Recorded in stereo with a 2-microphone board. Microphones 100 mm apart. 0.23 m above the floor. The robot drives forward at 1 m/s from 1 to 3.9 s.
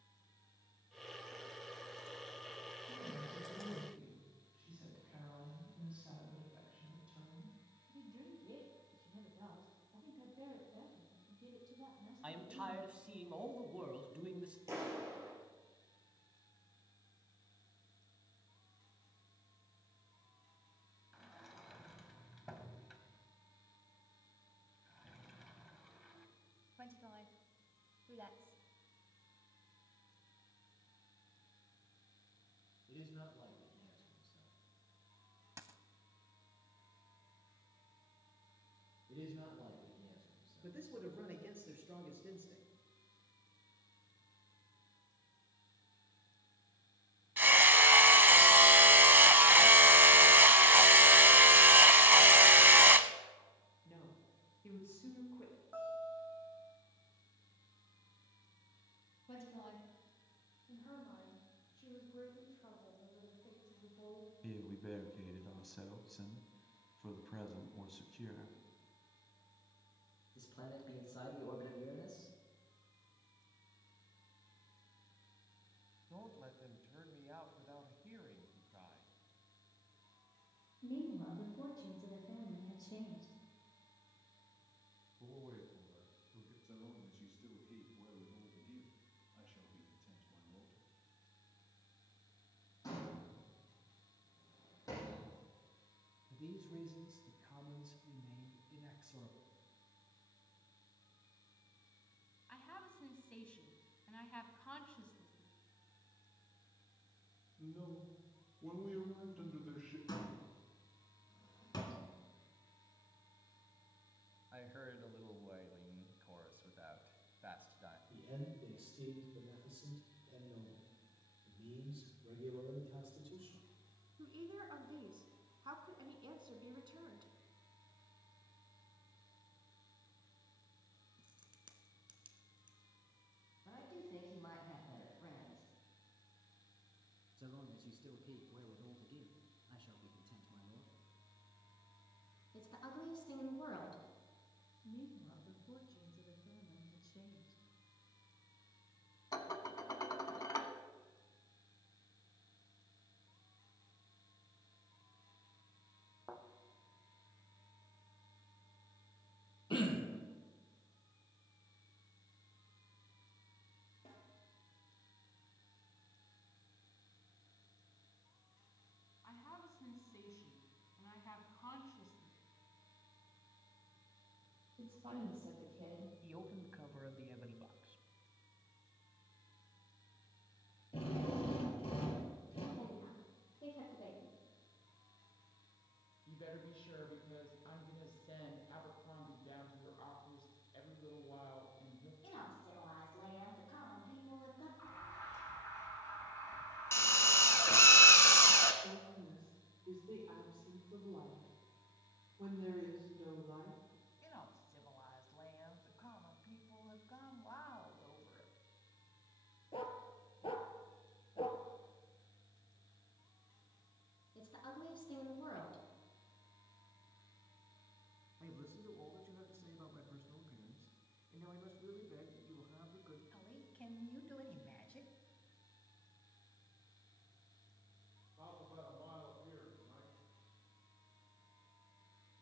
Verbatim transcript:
"What is the matter?" she said to Caroline, in a sad but affectionate tone. "You drink it, but she never does. I think I'd bear it better if you did it to that Master Hume." "I am tired of seeing all the world doing this." Twenty-five. Roulettes. It is not likely he answered himself. It is not likely he answered himself. But this would have run against their strongest instinct. No, he would sooner quit. Twenty-five. In her mind, she was greatly troubled over the fates of the bold. Here we barricaded ourselves and, for the present, were secure. This planet be inside the orbit of Uranus? "Don't let them turn me out without a hearing," he cried. Meanwhile, the fortunes of the family had changed. Go away, Paula. You'll get so long as you still keep wherewithal to give. I shall be content, my lord. For these reasons, the Commons remained inexorable. I have a sensation, and I have consciousness. No. When we arrived under their ship, I heard a little wailing chorus without, fast dying. The end exceed beneficent and noble. The means regular and constitutional. To either of these, how could any answer be returned? But I do think he might have better friends. So long as you still keep wherewithal to give, I shall be content, my lord. It's the ugliest thing in the world. Meanwhile, the fortunes of the family had changed. I have a sensation, and I have consciousness. "It's funny," said the kid. He opened the cover of the ebony box. Anyhow, they've had the baby. You better be sure, because I'm gonna send Abercrombie down to your office every little while, and he'll... In our civilized land, the common people have got... Darkness is the absence of light. When there is no light... In our civilized land, the common people have gone wild over it. It's the ugliest thing in the world. I have listened to all that you have to say about my personal appearance, and now I must really beg that you will have the good... Ellie, can you do any magic? Top about a mile up here, Mike.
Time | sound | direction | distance
2.9 | a woman speaking | 10° right (ahead or behind) | 8 m
7.9 | a woman speaking | 45° right (ahead or behind) | 5 m
12.2 | a man speaking | 10° right (ahead or behind) | 1.6 m
14.7 | a clap | 30° right (ahead or behind) | 4 m
21.1 | a sliding door | 5° right (ahead or behind) | 1.6 m
26.8 | a woman speaking | 20° right (ahead or behind) | 1.0 m
32.9 | a man speaking | 50° left (ahead or behind) | 3 m
35.6 | a dropped coin | 30° right (ahead or behind) | 0.6 m
39.1 | a man speaking | 65° right (ahead or behind) | 4 m
40.6 | a man speaking | 20° right (ahead or behind) | 3.5 m
47.4 | hammering | 20° right (ahead or behind) | 0.5 m
53.9 | a woman speaking | 25° left (ahead or behind) | 5.5 m
55.7 | a guitar | 20° right (ahead or behind) | 4 m
59.3 | a woman speaking | 80° left | 5.5 m
60.7 | a woman speaking | 45° left (ahead or behind) | 6.5 m
64.4 | a man speaking | centre (ahead or behind) | 1.2 m
70.3 | a man speaking | 45° left (ahead or behind) | 3.5 m
76.1 | a man speaking | 20° right (ahead or behind) | 1.1 m
80.8 | a woman speaking | 45° left (ahead or behind) | 5 m
85.2 | a man speaking | 30° right (ahead or behind) | 1.4 m
86.6 | a man speaking | 10° right (ahead or behind) | 6 m
92.8 | a door slam | 35° left (ahead or behind) | 8 m
96.3 | a man speaking | 10° right (ahead or behind) | 1.4 m
102.5 | a woman speaking | 10° left (ahead or behind) | 1.5 m
107.6 | a man speaking | 5° right (ahead or behind) | 6 m
110.1 | a door slam | 45° left (ahead or behind) | 1.8 m
114.5 | a man speaking | 20° right (ahead or behind) | 1.0 m
118.1 | a man speaking | 75° right (ahead or behind) | 8 m
124.2 | a woman speaking | 55° right (ahead or behind) | 1.8 m
131.2 | a crack | 55° right (ahead or behind) | 1.1 m
133.7 | a woman speaking | 40° left (ahead or behind) | 2.5 m
137.4 | a man speaking | 55° right (ahead or behind) | 2.5 m
142.5 | a woman speaking | 50° left (ahead or behind) | 2 m
144.8 | a woman speaking | 40° left (ahead or behind) | 2.5 m
149.3 | dishes clattering | 40° left (ahead or behind) | 1.1 m
156.3 | a thud | 15° right (ahead or behind) | 2 m
159.7 | throat clearing | 55° left (ahead or behind) | 2.5 m
164.1 | a snare drum | 75° left (ahead or behind) | 4.5 m
169.2 | a woman speaking | 35° left (ahead or behind) | 2 m
174.8 | a woman speaking | 75° right (ahead or behind) | 7.5 m
176.2 | a man speaking | 15° right (ahead or behind) | 1.3 m
180.9 | a drill | 70° left (ahead or behind) | 3 m
182.8 | a woman speaking | 60° left (ahead or behind) | 7.5 m
186.3 | a woman speaking | 60° left (ahead or behind) | 3 m
192.2 | a woman speaking | 65° left (ahead or behind) | 8 m
194.8 | an alarm | 30° left (ahead or behind) | 3.5 m
196.9 | a drill | 25° left (ahead or behind) | 1.1 m
198.8 | a woman speaking | 60° right (ahead or behind) | 7 m
204.2 | a woman speaking | 30° left (ahead or behind) | 1.6 m
209.7 | a dog barking | 65° left (ahead or behind) | 1.4 m
214.3 | a woman speaking | 55° left (ahead or behind) | 3 m
218.4 | a man speaking | 25° right (ahead or behind) | 2 m
223.3 | a man speaking | 15° left (ahead or behind) | 1.7 m
228.4 | a man speaking | 30° right (ahead or behind) | 7.5 m